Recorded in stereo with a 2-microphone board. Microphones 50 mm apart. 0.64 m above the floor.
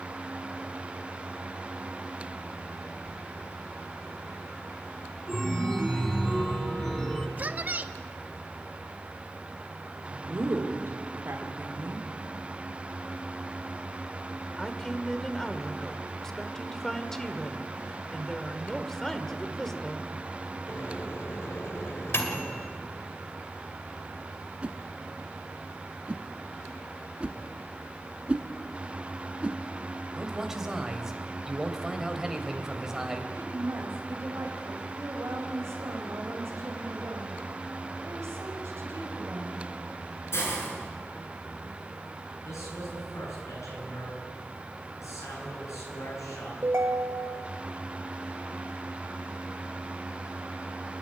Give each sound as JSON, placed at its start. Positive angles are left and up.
{"t": 5.3, "sound": "a chime", "side_deg": 5, "distance_m": 2.5}
{"t": 7.4, "sound": "a woman speaking", "side_deg": -35, "distance_m": 0.9}
{"t": 10.1, "sound": "a woman speaking", "side_deg": -60, "distance_m": 2.0}
{"t": 14.6, "sound": "a woman speaking", "side_deg": 10, "distance_m": 1.7}
{"t": 20.7, "sound": "a microwave", "side_deg": 50, "distance_m": 2.0}
{"t": 24.6, "sound": "a whoosh", "side_deg": -25, "distance_m": 1.5}
{"t": 30.2, "sound": "a man speaking", "side_deg": -5, "distance_m": 2.5}
{"t": 33.3, "sound": "a woman speaking", "side_deg": -65, "distance_m": 3.0}
{"t": 40.3, "sound": "a hiss", "side_deg": 65, "distance_m": 7.0}
{"t": 42.5, "sound": "a man speaking", "side_deg": 75, "distance_m": 10.0}
{"t": 46.6, "sound": "a ringtone", "side_deg": -55, "distance_m": 1.8}